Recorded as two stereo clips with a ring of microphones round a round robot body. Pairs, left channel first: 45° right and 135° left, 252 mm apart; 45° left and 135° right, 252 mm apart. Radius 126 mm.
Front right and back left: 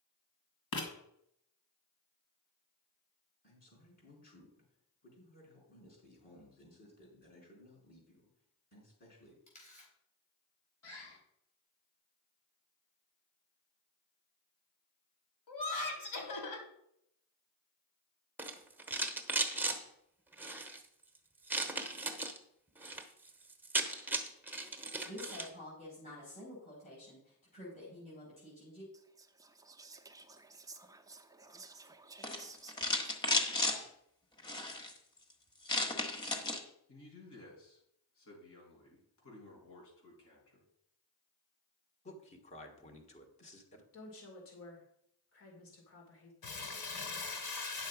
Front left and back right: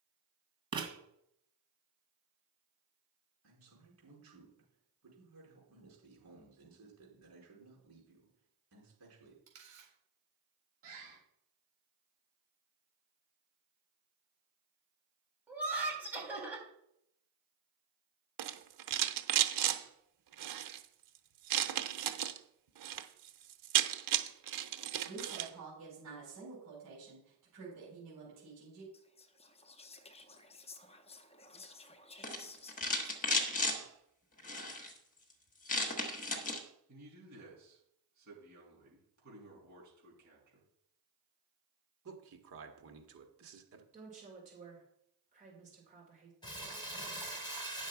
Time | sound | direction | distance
0.7 | writing | 65° right | 2.5 m
3.4 | a man speaking | 100° right | 5.5 m
9.5 | a camera shutter | 105° right | 4 m
10.8 | a bird | 80° right | 6 m
15.5 | laughter | 50° right | 3 m
18.4 | a rattle | 140° right | 0.9 m
25.1 | a woman speaking | 105° right | 4 m
28.9 | whispering | 75° left | 0.6 m
32.2 | a rattle | 15° left | 1.3 m
36.9 | a man speaking | 85° right | 5.5 m
42.0 | a man speaking | 105° right | 1.6 m
43.9 | a woman speaking | 75° right | 2 m
46.4 | crumpling | 30° right | 2.5 m